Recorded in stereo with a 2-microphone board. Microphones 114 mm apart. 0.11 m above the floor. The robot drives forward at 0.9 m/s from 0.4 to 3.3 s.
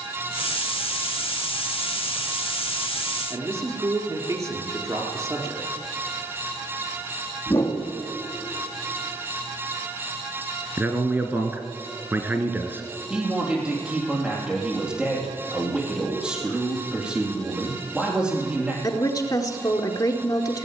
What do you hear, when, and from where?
3.3 s a man speaking: 30° right (ahead or behind), 2.5 m
7.5 s a whoosh: 30° left (ahead or behind), 3 m
10.8 s a man speaking: 15° right (ahead or behind), 1.7 m
13.1 s a man speaking: 10° right (ahead or behind), 4 m
18.8 s a woman speaking: 35° left (ahead or behind), 1.5 m